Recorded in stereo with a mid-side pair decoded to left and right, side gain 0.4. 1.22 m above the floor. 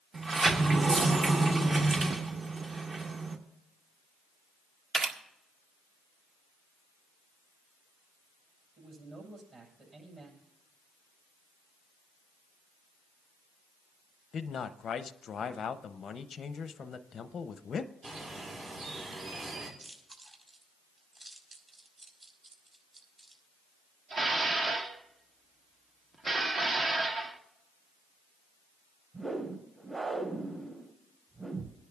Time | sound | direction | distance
0.1 | a sliding door | 45° right | 1.3 m
4.9 | a camera shutter | 55° right | 1.6 m
8.8 | a man speaking | 55° right | 6 m
14.3 | a man speaking | 55° left | 0.6 m
18.0 | a bird | 70° right | 3.5 m
19.8 | chewing | 45° right | 4 m
24.1 | dishes clattering | 55° right | 1.3 m
29.1 | a whoosh | 45° right | 4 m